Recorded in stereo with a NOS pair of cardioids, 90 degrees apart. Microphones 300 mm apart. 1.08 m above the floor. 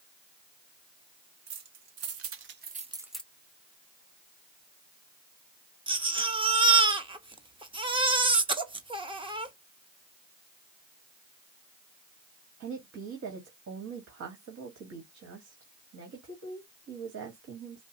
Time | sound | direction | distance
1.5 | keys jangling | 65° right | 1.4 m
5.9 | a baby crying | 15° right | 1.0 m
12.6 | a woman speaking | 55° right | 1.7 m